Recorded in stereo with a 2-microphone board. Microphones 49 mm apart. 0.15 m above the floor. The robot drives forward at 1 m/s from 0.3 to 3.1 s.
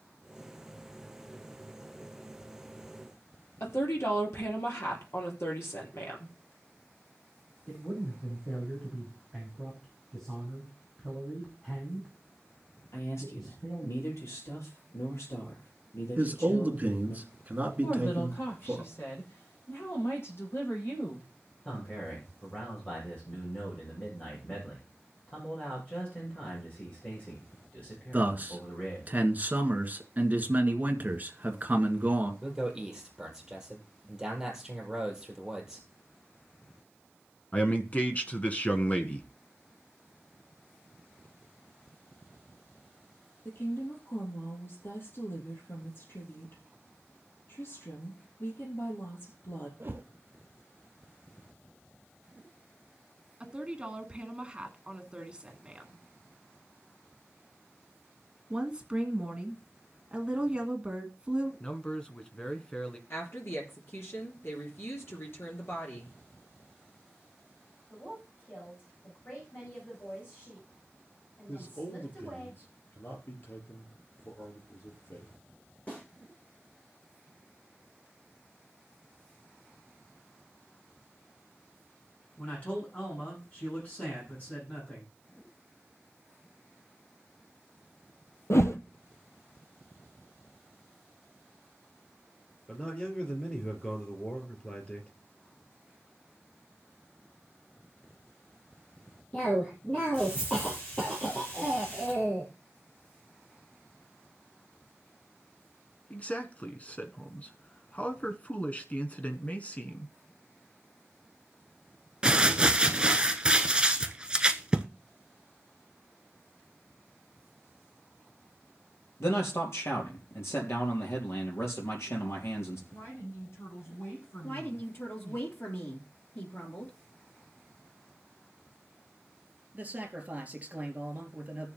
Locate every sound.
3.6 s a woman speaking: 70° left (ahead or behind), 3.5 m
7.7 s a man speaking: 10° left (ahead or behind), 7 m
12.9 s a man speaking: 70° left (ahead or behind), 4.5 m
16.2 s a man speaking: 35° right (ahead or behind), 2.0 m
17.8 s a woman speaking: 55° left (ahead or behind), 6 m
21.6 s a man speaking: 30° left (ahead or behind), 8 m
28.1 s a man speaking: 35° right (ahead or behind), 1.6 m
32.4 s a man speaking: 15° right (ahead or behind), 3.5 m
37.5 s a man speaking: 30° left (ahead or behind), 1.1 m
43.5 s a woman speaking: 50° left (ahead or behind), 3.5 m
49.8 s a whoosh: 55° right (ahead or behind), 1.1 m
53.4 s a woman speaking: 20° right (ahead or behind), 1.6 m
58.5 s a woman speaking: 20° right (ahead or behind), 1.6 m
61.6 s a man speaking: 20° left (ahead or behind), 1.2 m
63.1 s a woman speaking: 60° left (ahead or behind), 3 m
67.9 s a woman speaking: 40° left (ahead or behind), 10 m
71.5 s a man speaking: 50° left (ahead or behind), 3.5 m
75.9 s a snare drum: 30° left (ahead or behind), 8.5 m
82.4 s a man speaking: 30° left (ahead or behind), 9.5 m
88.5 s a whoosh: 75° left (ahead or behind), 0.9 m
92.7 s a man speaking: 20° left (ahead or behind), 3.5 m
99.3 s a cough: 25° left (ahead or behind), 4 m
106.1 s a man speaking: 30° left (ahead or behind), 1.2 m
112.2 s crumpling: 20° right (ahead or behind), 0.8 m
119.2 s a man speaking: 70° left (ahead or behind), 3 m
122.9 s a woman speaking: 55° left (ahead or behind), 8.5 m
124.4 s a woman speaking: 55° left (ahead or behind), 3 m
129.7 s a man speaking: 35° right (ahead or behind), 2.5 m